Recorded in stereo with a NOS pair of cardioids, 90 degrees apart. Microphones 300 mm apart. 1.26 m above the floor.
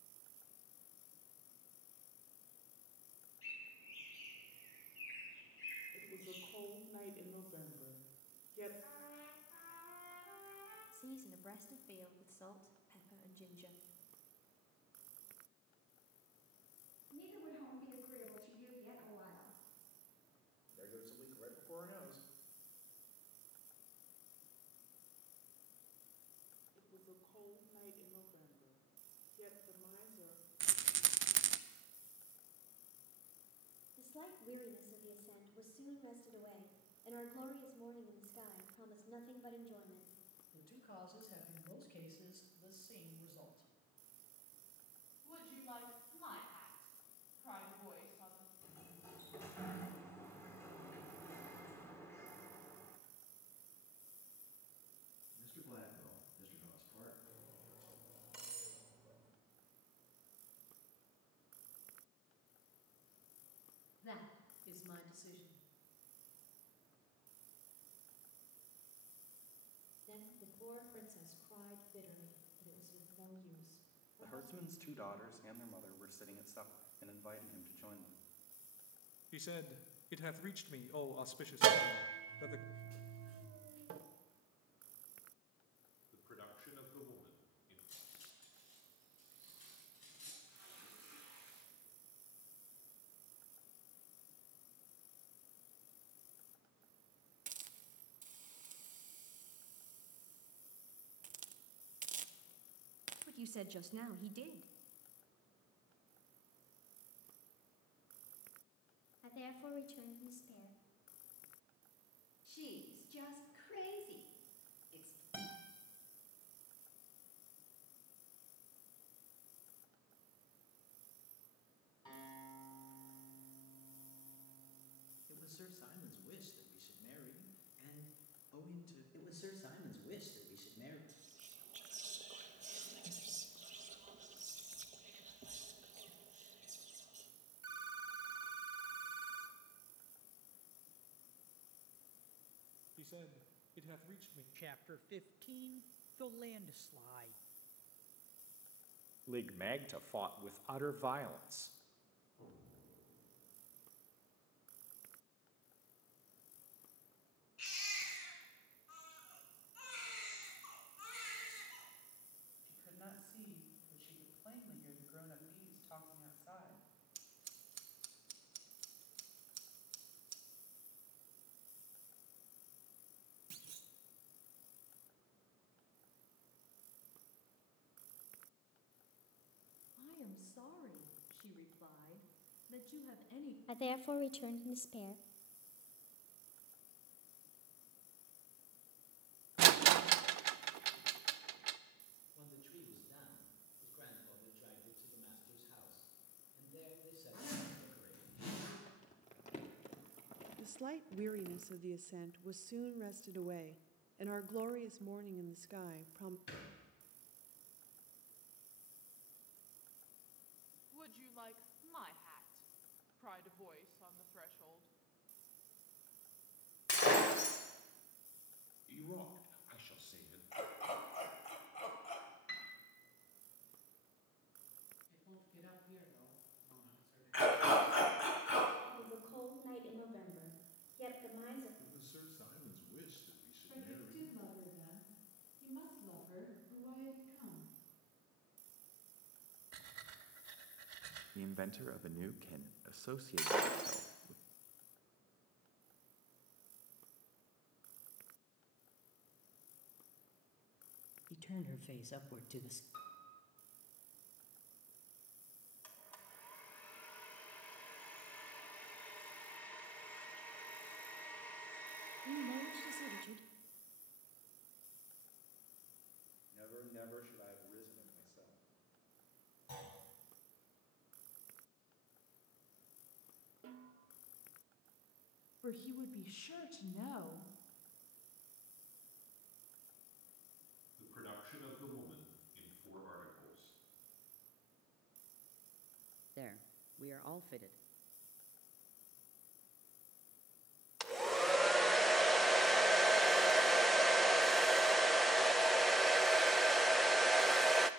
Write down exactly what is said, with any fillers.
It was a cold night in November, yet season a breast of veal with salt, pepper and ginger. Neither would home be agreeable to you yet a while. There goes a leak right before our nose. It was a cold night in November, yet the miser. The slight weariness of the ascent was soon rested away, and our glorious morning in the sky promised nothing but enjoyment. The two causes have in most cases the same result. Would you like my hat? Cried a voice on the... Mister Blackwell, Mister Thomas Park. That is my decision. Then the poor princess cried bitterly, but it was of no use. The herdsman's two daughters and their mother were sitting at supper, and invited him to join them. He said, "It hath reached me, O auspicious man, that the... the production of the woman in... But you said just now he did. I therefore returned in despair. She's just crazy. Ex It was Sir Simon's wish that we should marry, and owing to... It was Sir Simon's wish that we should marry. He said, "It hath reached me." Chapter fifteen, The Landslide. Lig Magda fought with utter violence. She could not see, but she could plainly hear the grown-up bees talking outside. "I am sorry," she replied, "that you have any..." I therefore returned in despair. When the tree was down, his grandfather dragged it to the master's house, and there they set it decorated. The slight weariness of the ascent was soon rested away, and our glorious morning in the sky prompted... "Would you like my hat?" cried a voice on the threshold. "You rocked, I shall save it." "It won't get up here, though," Mom answered. It was a cold night in November, yet the miser... It was Sir Simon's wish that we should marry. Frederick did love her then. He must love her, or why had he come? The inventor of a new can associated himself with... He turned her face upward to the sky. You managed to say, Richard? Never, never should I have risen of myself. For he would be sure to know. The production of the woman in four articles. There, we are all fitted.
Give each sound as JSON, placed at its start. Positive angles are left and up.
{"t": 3.4, "sound": "a bird", "azimuth_deg": 50, "distance_m": 5.5}
{"t": 5.9, "sound": "a woman speaking", "azimuth_deg": 30, "distance_m": 3.5}
{"t": 8.8, "sound": "a trumpet", "azimuth_deg": 35, "distance_m": 6.0}
{"t": 10.9, "sound": "a woman speaking", "azimuth_deg": 10, "distance_m": 2.5}
{"t": 17.1, "sound": "a woman speaking", "azimuth_deg": 40, "distance_m": 8.5}
{"t": 20.7, "sound": "a man speaking", "azimuth_deg": 15, "distance_m": 3.5}
{"t": 26.8, "sound": "a woman speaking", "azimuth_deg": 25, "distance_m": 3.0}
{"t": 30.6, "sound": "a rattle", "azimuth_deg": -45, "distance_m": 0.7}
{"t": 34.0, "sound": "a woman speaking", "azimuth_deg": 20, "distance_m": 4.0}
{"t": 40.5, "sound": "a man speaking", "azimuth_deg": 35, "distance_m": 5.0}
{"t": 45.2, "sound": "a woman speaking", "azimuth_deg": 20, "distance_m": 8.5}
{"t": 48.6, "sound": "a sliding door", "azimuth_deg": 10, "distance_m": 2.0}
{"t": 55.4, "sound": "a man speaking", "azimuth_deg": 40, "distance_m": 8.0}
{"t": 57.3, "sound": "cutlery clinking", "azimuth_deg": 0, "distance_m": 3.0}
{"t": 64.0, "sound": "a woman speaking", "azimuth_deg": 65, "distance_m": 3.0}
{"t": 70.1, "sound": "a woman speaking", "azimuth_deg": 25, "distance_m": 4.0}
{"t": 74.2, "sound": "a man speaking", "azimuth_deg": 10, "distance_m": 2.5}
{"t": 79.3, "sound": "a man speaking", "azimuth_deg": 45, "distance_m": 1.0}
{"t": 81.6, "sound": "a bell", "azimuth_deg": -50, "distance_m": 1.2}
{"t": 86.1, "sound": "a man speaking", "azimuth_deg": 55, "distance_m": 3.5}
{"t": 87.9, "sound": "cutlery clinking", "azimuth_deg": 50, "distance_m": 6.0}
{"t": 90.4, "sound": "tearing paper", "azimuth_deg": 40, "distance_m": 9.0}
{"t": 97.5, "sound": "a hiss", "azimuth_deg": -30, "distance_m": 0.6}
{"t": 103.3, "sound": "a woman speaking", "azimuth_deg": -55, "distance_m": 1.1}
{"t": 109.2, "sound": "a woman speaking", "azimuth_deg": 65, "distance_m": 2.0}
{"t": 112.5, "sound": "a woman speaking", "azimuth_deg": 55, "distance_m": 3.5}
{"t": 115.3, "sound": "a guitar", "azimuth_deg": 10, "distance_m": 4.5}
{"t": 122.0, "sound": "a guitar", "azimuth_deg": 15, "distance_m": 5.5}
{"t": 125.3, "sound": "a man speaking", "azimuth_deg": 70, "distance_m": 1.7}
{"t": 129.1, "sound": "a man speaking", "azimuth_deg": 35, "distance_m": 2.5}
{"t": 131.1, "sound": "whispering", "azimuth_deg": -25, "distance_m": 1.5}
{"t": 137.6, "sound": "a phone ringing", "azimuth_deg": -15, "distance_m": 1.4}
{"t": 143.0, "sound": "a man speaking", "azimuth_deg": -20, "distance_m": 1.0}
{"t": 144.6, "sound": "a man speaking", "azimuth_deg": -35, "distance_m": 0.6}
{"t": 149.3, "sound": "a man speaking", "azimuth_deg": -10, "distance_m": 0.9}
{"t": 152.4, "sound": "an explosion", "azimuth_deg": 45, "distance_m": 9.0}
{"t": 157.6, "sound": "a baby crying", "azimuth_deg": 60, "distance_m": 4.5}
{"t": 162.7, "sound": "a woman speaking", "azimuth_deg": 15, "distance_m": 7.0}
{"t": 167.2, "sound": "scissors", "azimuth_deg": -45, "distance_m": 1.2}
{"t": 173.5, "sound": "a clunk", "azimuth_deg": -65, "distance_m": 0.8}
{"t": 180.0, "sound": "a woman speaking", "azimuth_deg": 50, "distance_m": 1.8}
{"t": 183.7, "sound": "a woman speaking", "azimuth_deg": 20, "distance_m": 0.6}
{"t": 189.6, "sound": "a rattle", "azimuth_deg": -70, "distance_m": 0.6}
{"t": 192.3, "sound": "a man speaking", "azimuth_deg": 60, "distance_m": 6.0}
{"t": 197.3, "sound": "a zipper", "azimuth_deg": 65, "distance_m": 7.0}
{"t": 198.9, "sound": "crumpling", "azimuth_deg": 25, "distance_m": 1.8}
{"t": 200.6, "sound": "a woman speaking", "azimuth_deg": -30, "distance_m": 0.6}
{"t": 206.5, "sound": "a thud", "azimuth_deg": 40, "distance_m": 3.5}
{"t": 210.9, "sound": "a woman speaking", "azimuth_deg": 5, "distance_m": 1.3}
{"t": 216.9, "sound": "breaking glass", "azimuth_deg": 40, "distance_m": 4.0}
{"t": 218.9, "sound": "a man speaking", "azimuth_deg": 45, "distance_m": 2.0}
{"t": 220.5, "sound": "a dog barking", "azimuth_deg": 25, "distance_m": 3.0}
{"t": 222.5, "sound": "a piano", "azimuth_deg": 40, "distance_m": 3.5}
{"t": 225.1, "sound": "a man speaking", "azimuth_deg": 35, "distance_m": 7.0}
{"t": 227.3, "sound": "a dog barking", "azimuth_deg": 45, "distance_m": 5.5}
{"t": 228.8, "sound": "a woman speaking", "azimuth_deg": 25, "distance_m": 4.5}
{"t": 231.8, "sound": "a man speaking", "azimuth_deg": 40, "distance_m": 2.0}
{"t": 233.7, "sound": "a woman speaking", "azimuth_deg": 55, "distance_m": 9.5}
{"t": 239.7, "sound": "breathing", "azimuth_deg": -60, "distance_m": 1.7}
{"t": 241.3, "sound": "a man speaking", "azimuth_deg": -60, "distance_m": 0.8}
{"t": 243.4, "sound": "breaking glass", "azimuth_deg": -5, "distance_m": 2.0}
{"t": 251.3, "sound": "a man speaking", "azimuth_deg": 25, "distance_m": 1.1}
{"t": 252.9, "sound": "a piano", "azimuth_deg": 60, "distance_m": 3.0}
{"t": 255.8, "sound": "a blender", "azimuth_deg": 5, "distance_m": 1.6}
{"t": 262.2, "sound": "a woman speaking", "azimuth_deg": -40, "distance_m": 1.4}
{"t": 266.5, "sound": "a man speaking", "azimuth_deg": 35, "distance_m": 3.5}
{"t": 269.7, "sound": "a clunk", "azimuth_deg": 65, "distance_m": 9.0}
{"t": 273.6, "sound": "a snare drum", "azimuth_deg": -55, "distance_m": 1.6}
{"t": 275.6, "sound": "a woman speaking", "azimuth_deg": 70, "distance_m": 1.6}
{"t": 281.0, "sound": "a man speaking", "azimuth_deg": 50, "distance_m": 7.5}
{"t": 286.4, "sound": "a man speaking", "azimuth_deg": -40, "distance_m": 0.5}
{"t": 291.0, "sound": "a hair dryer", "azimuth_deg": 0, "distance_m": 0.8}